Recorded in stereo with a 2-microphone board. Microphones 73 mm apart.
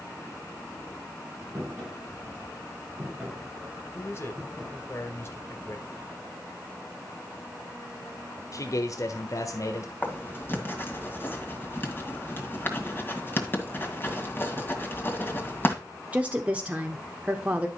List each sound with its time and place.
1.6 s footsteps: 20° right (ahead or behind), 6.5 m; by 4.7 s 5° right (ahead or behind), 5.5 m
3.9 s a man speaking: 35° left (ahead or behind), 2 m
8.5 s a man speaking: 50° left (ahead or behind), 1.3 m
10.0 s writing: 30° left (ahead or behind), 2.0 m
16.1 s a woman speaking: 20° right (ahead or behind), 0.9 m